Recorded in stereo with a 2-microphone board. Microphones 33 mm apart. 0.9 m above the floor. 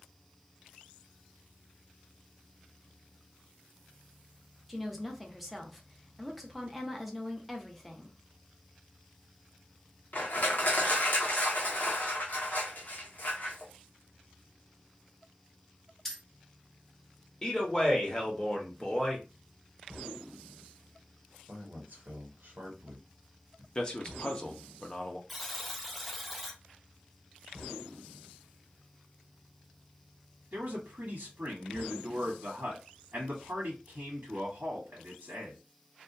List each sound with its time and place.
4.7 s a woman speaking: 5° right (ahead or behind), 0.6 m
10.1 s crushing: 60° left (ahead or behind), 0.8 m
16.1 s keys jangling: 10° left (ahead or behind), 0.8 m
17.4 s a man speaking: 20° left (ahead or behind), 1.0 m
21.5 s a man speaking: 50° right (ahead or behind), 1.1 m
23.8 s a man speaking: 20° left (ahead or behind), 0.7 m
25.3 s a buzzer: centre (ahead or behind), 0.5 m
30.5 s a man speaking: 65° right (ahead or behind), 1.0 m